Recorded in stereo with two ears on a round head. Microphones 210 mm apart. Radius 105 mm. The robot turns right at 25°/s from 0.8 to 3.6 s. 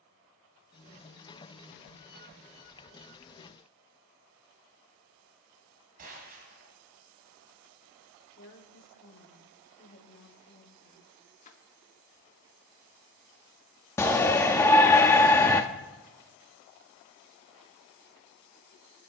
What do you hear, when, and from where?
6.0 s a gunshot: 40° right (ahead or behind), 2 m
8.4 s a woman speaking: 50° left (ahead or behind), 2.5 m
11.4 s keys jangling: 30° left (ahead or behind), 1.0 m
14.0 s a shout: 10° left (ahead or behind), 0.6 m